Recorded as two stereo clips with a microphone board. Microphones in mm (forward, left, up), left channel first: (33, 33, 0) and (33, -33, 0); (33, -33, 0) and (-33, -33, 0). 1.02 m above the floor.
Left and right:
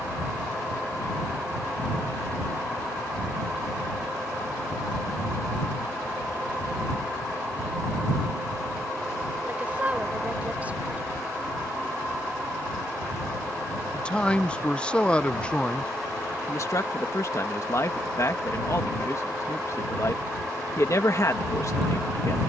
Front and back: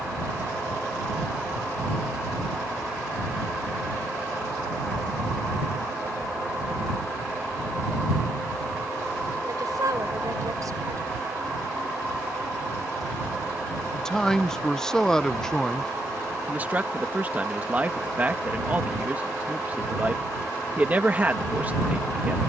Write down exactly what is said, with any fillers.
Times were so out of joint. He was struck for the first time in his life with the fact that in all the years of his hopeless little life, he had never had the force of faith together.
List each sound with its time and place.
9.5 s a woman speaking: 160° right
13.9 s a man speaking: 60° left
16.5 s a man speaking: 120° left